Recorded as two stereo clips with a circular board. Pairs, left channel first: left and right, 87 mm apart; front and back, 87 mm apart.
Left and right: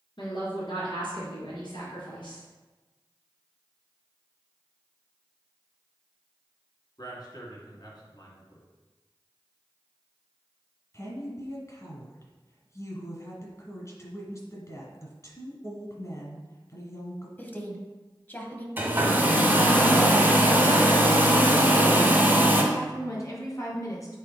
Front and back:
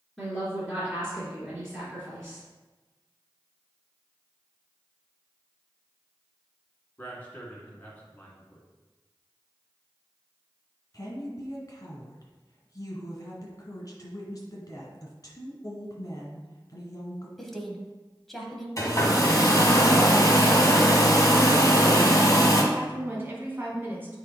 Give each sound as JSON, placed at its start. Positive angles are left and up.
{"t": 0.2, "sound": "a woman speaking", "azimuth_deg": 90, "distance_m": 3.0}
{"t": 7.0, "sound": "a man speaking", "azimuth_deg": 65, "distance_m": 2.0}
{"t": 10.9, "sound": "a woman speaking", "azimuth_deg": 45, "distance_m": 2.5}
{"t": 17.4, "sound": "a woman speaking", "azimuth_deg": 85, "distance_m": 1.0}
{"t": 18.8, "sound": "a hair dryer", "azimuth_deg": -35, "distance_m": 1.6}
{"t": 22.7, "sound": "a woman speaking", "azimuth_deg": 120, "distance_m": 2.0}